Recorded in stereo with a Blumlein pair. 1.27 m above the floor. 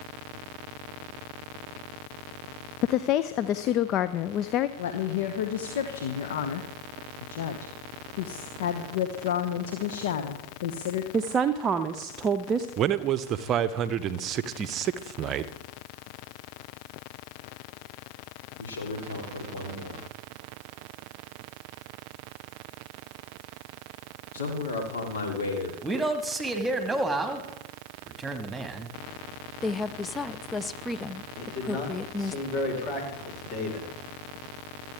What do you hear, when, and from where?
2.8 s a woman speaking: 35° left, 0.5 m
4.8 s a woman speaking: 60° left, 1.1 m
11.1 s a woman speaking: 25° right, 0.7 m
12.8 s a man speaking: 30° right, 0.8 m
18.6 s a man speaking: 70° left, 3.5 m
24.3 s a man speaking: 65° left, 3 m
25.8 s a man speaking: 10° right, 1.9 m
29.6 s a woman speaking: 10° left, 0.7 m
31.4 s a man speaking: 35° left, 5 m